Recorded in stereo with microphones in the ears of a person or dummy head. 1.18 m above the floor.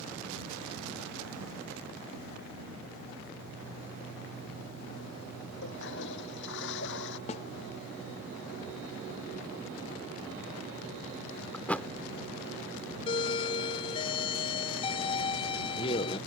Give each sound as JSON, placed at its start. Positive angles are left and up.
{"t": 5.6, "sound": "a toilet flushing", "side_deg": 70}
{"t": 7.3, "sound": "a snare drum", "side_deg": 35}
{"t": 11.5, "sound": "a thud", "side_deg": 5}
{"t": 13.1, "sound": "a doorbell", "side_deg": 30}